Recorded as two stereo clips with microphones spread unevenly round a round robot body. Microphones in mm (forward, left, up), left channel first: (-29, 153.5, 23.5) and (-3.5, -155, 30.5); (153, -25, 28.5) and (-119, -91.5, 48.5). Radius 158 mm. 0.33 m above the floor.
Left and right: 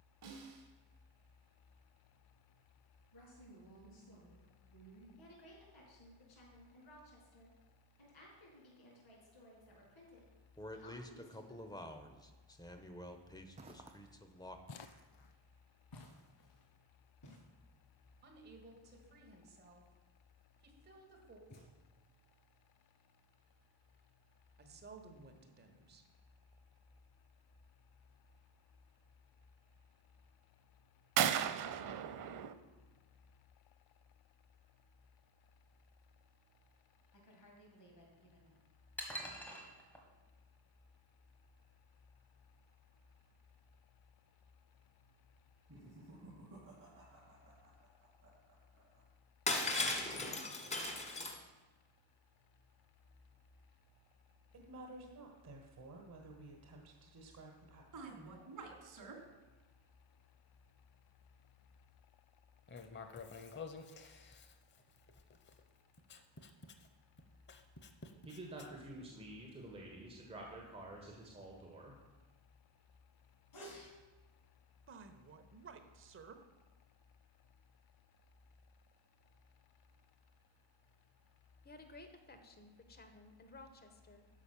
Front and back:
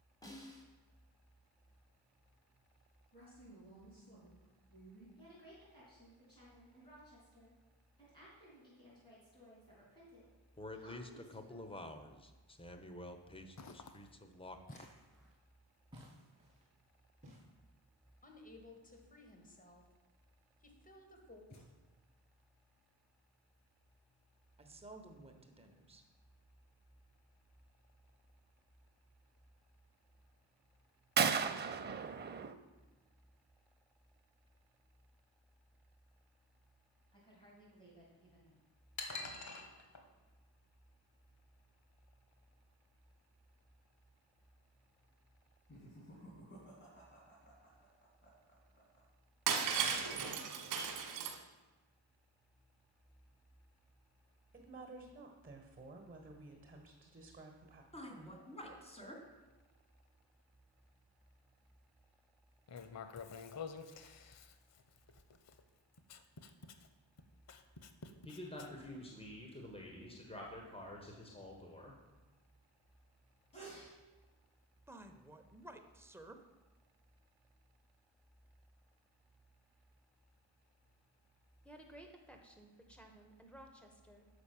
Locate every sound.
0.2 s a snare drum: 60° right, 2.5 m
3.1 s a woman speaking: 75° left, 5.5 m
5.2 s a woman speaking: 90° left, 4 m
10.6 s a man speaking: 40° left, 0.8 m
13.6 s footsteps: 15° right, 1.1 m; by 17.4 s 125° left, 3.5 m
18.2 s a woman speaking: 35° right, 2.0 m
21.5 s a thud: 55° left, 2 m
24.6 s a woman speaking: 110° right, 1.2 m
31.2 s a gunshot: 110° right, 0.7 m
37.1 s a woman speaking: 85° left, 3 m
39.0 s dishes clattering: 10° left, 1.4 m
45.7 s laughter: 35° right, 3 m
49.5 s breaking glass: 165° left, 1.4 m
54.5 s a woman speaking: 105° right, 1.4 m
57.9 s a woman speaking: 55° right, 2.5 m
62.7 s writing: 40° left, 0.7 m
68.2 s a man speaking: 30° right, 1.6 m
73.5 s a sneeze: 80° left, 3.5 m
74.9 s a woman speaking: 85° right, 1.0 m
81.7 s a woman speaking: 90° left, 1.0 m